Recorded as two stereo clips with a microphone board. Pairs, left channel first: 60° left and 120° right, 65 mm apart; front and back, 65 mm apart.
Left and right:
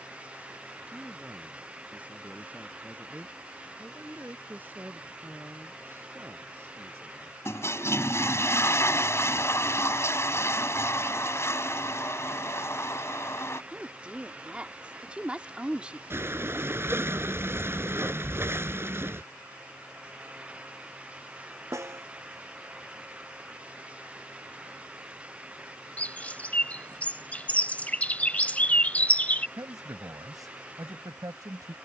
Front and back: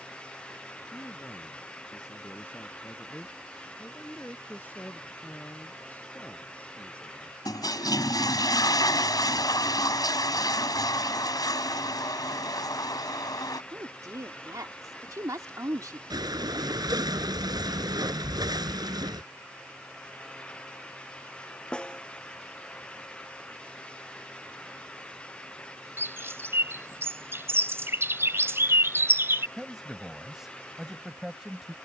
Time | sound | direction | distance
0.9 | a man speaking | 50° right | ?
7.5 | a toilet flushing | 15° left | ?
13.7 | a woman speaking | 170° left | ?
16.1 | breathing | 175° right | ?
21.7 | a snare drum | 75° right | ?
26.0 | a bird | 130° left | ?
29.6 | a man speaking | 95° right | ?